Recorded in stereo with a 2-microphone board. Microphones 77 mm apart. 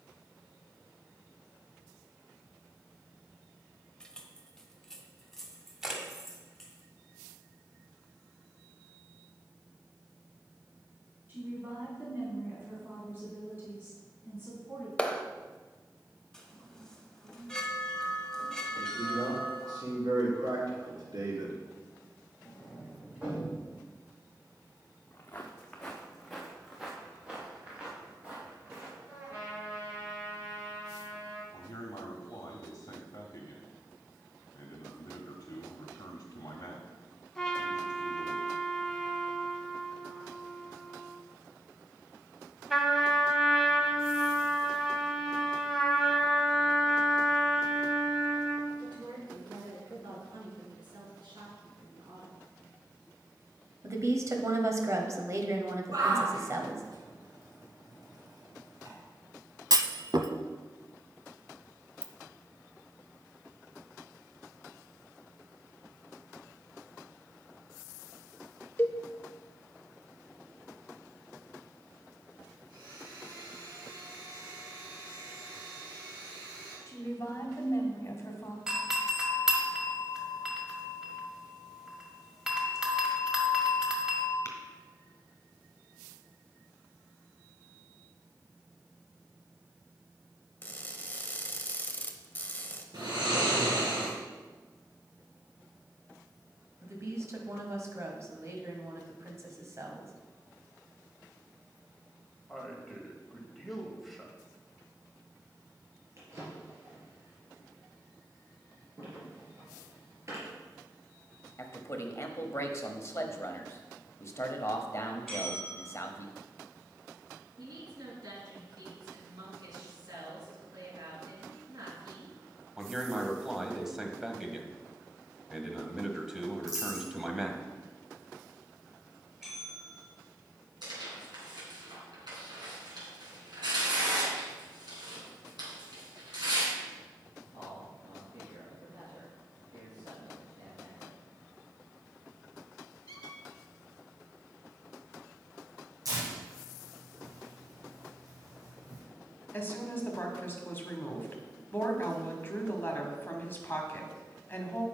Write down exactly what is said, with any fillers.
She revived the memory of her father's abilities and supported them. It did not seem very practical to David. The bees took one of us grubs and laid her in one of the princess's cells. She revived the memory of her father. Took one of us grubs and laid her in one of the princess's cells. I did a good deal of something. After putting ample brakes on the sledge runners, we started off downhill in the southeast. He needs no dungeon keys and monkish cells to play about in, not he. On hearing my reply, they sank back again. And in a minute or two, I returned to my map. As soon as the breakfast was removed, Lord Elwood drew the letter from his pocket and hoped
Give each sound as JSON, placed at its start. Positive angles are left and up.
{"t": 4.0, "sound": "keys jangling", "side_deg": 10, "distance_m": 0.9}
{"t": 5.8, "sound": "a camera shutter", "side_deg": -5, "distance_m": 1.7}
{"t": 11.3, "sound": "a woman speaking", "side_deg": -30, "distance_m": 2.5}
{"t": 15.0, "sound": "a clap", "side_deg": 15, "distance_m": 0.7}
{"t": 16.3, "sound": "a chime", "side_deg": 10, "distance_m": 1.5}
{"t": 18.8, "sound": "a man speaking", "side_deg": -65, "distance_m": 4.0}
{"t": 22.4, "sound": "a sliding door", "side_deg": -20, "distance_m": 4.5}
{"t": 25.1, "sound": "footsteps", "side_deg": 30, "distance_m": 1.4}
{"t": 29.1, "sound": "a trumpet", "side_deg": -25, "distance_m": 3.5}
{"t": 31.5, "sound": "a man speaking", "side_deg": 45, "distance_m": 1.2}
{"t": 37.4, "sound": "a trumpet", "side_deg": 10, "distance_m": 0.9}
{"t": 42.7, "sound": "a trumpet", "side_deg": 0, "distance_m": 1.1}
{"t": 48.8, "sound": "a woman speaking", "side_deg": -75, "distance_m": 3.5}
{"t": 53.8, "sound": "a woman speaking", "side_deg": -45, "distance_m": 1.3}
{"t": 55.9, "sound": "a shout", "side_deg": -60, "distance_m": 3.5}
{"t": 59.7, "sound": "a clunk", "side_deg": -60, "distance_m": 0.6}
{"t": 62.0, "sound": "a ringtone", "side_deg": -20, "distance_m": 0.8}
{"t": 68.8, "sound": "a cowbell", "side_deg": 30, "distance_m": 0.5}
{"t": 72.7, "sound": "a blender", "side_deg": -55, "distance_m": 4.0}
{"t": 76.9, "sound": "a woman speaking", "side_deg": 40, "distance_m": 1.9}
{"t": 78.7, "sound": "a doorbell", "side_deg": -10, "distance_m": 1.8}
{"t": 84.5, "sound": "tapping", "side_deg": 45, "distance_m": 1.5}
{"t": 90.6, "sound": "crushing", "side_deg": 25, "distance_m": 0.8}
{"t": 92.9, "sound": "snoring", "side_deg": -80, "distance_m": 3.5}
{"t": 96.8, "sound": "a woman speaking", "side_deg": -40, "distance_m": 1.5}
{"t": 102.5, "sound": "a man speaking", "side_deg": 0, "distance_m": 1.8}
{"t": 106.2, "sound": "a drawer", "side_deg": -40, "distance_m": 4.0}
{"t": 111.6, "sound": "a man speaking", "side_deg": 40, "distance_m": 1.1}
{"t": 115.3, "sound": "a bell", "side_deg": 0, "distance_m": 4.0}
{"t": 117.6, "sound": "a woman speaking", "side_deg": -65, "distance_m": 4.0}
{"t": 122.8, "sound": "a man speaking", "side_deg": -5, "distance_m": 1.3}
{"t": 126.7, "sound": "a dropped coin", "side_deg": -50, "distance_m": 3.0}
{"t": 129.4, "sound": "a bell", "side_deg": -5, "distance_m": 4.5}
{"t": 130.8, "sound": "tearing paper", "side_deg": -70, "distance_m": 3.5}
{"t": 137.4, "sound": "a man speaking", "side_deg": -60, "distance_m": 4.5}
{"t": 143.1, "sound": "a squeak", "side_deg": 60, "distance_m": 1.3}
{"t": 146.1, "sound": "tearing paper", "side_deg": -50, "distance_m": 4.0}
{"t": 149.5, "sound": "a woman speaking", "side_deg": 25, "distance_m": 1.6}